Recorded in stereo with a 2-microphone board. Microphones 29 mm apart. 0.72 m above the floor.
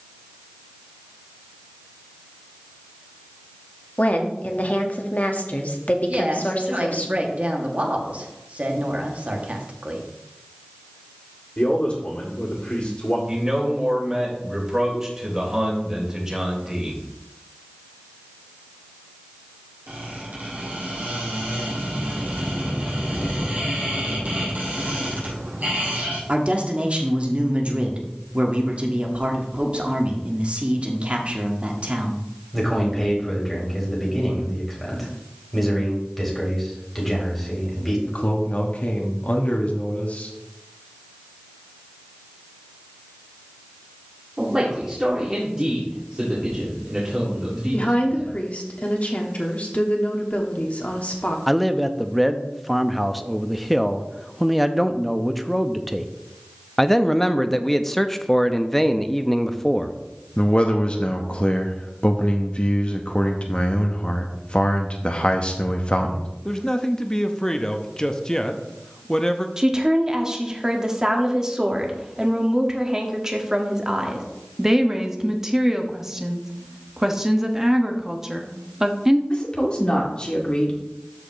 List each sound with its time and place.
4.0 s a woman speaking: 55° left (ahead or behind), 1.2 m
6.1 s a woman speaking: 50° right (ahead or behind), 1.5 m
11.6 s a man speaking: 40° left (ahead or behind), 1.9 m
13.3 s a man speaking: 20° right (ahead or behind), 2.5 m
19.9 s a squeak: 60° right (ahead or behind), 4 m
26.3 s a man speaking: 40° right (ahead or behind), 1.3 m
32.5 s a man speaking: 5° left (ahead or behind), 3 m
38.1 s a man speaking: 50° left (ahead or behind), 1.2 m
44.4 s a man speaking: 25° right (ahead or behind), 2.0 m
47.7 s a woman speaking: 45° left (ahead or behind), 1.2 m
51.5 s a man speaking: centre (ahead or behind), 0.6 m
56.8 s a man speaking: 5° left (ahead or behind), 0.5 m
60.4 s a man speaking: 35° left (ahead or behind), 0.7 m
66.5 s a man speaking: 20° left (ahead or behind), 0.7 m
69.6 s a woman speaking: 20° right (ahead or behind), 1.3 m
74.6 s a woman speaking: 15° right (ahead or behind), 1.1 m
79.3 s a woman speaking: 30° left (ahead or behind), 2.0 m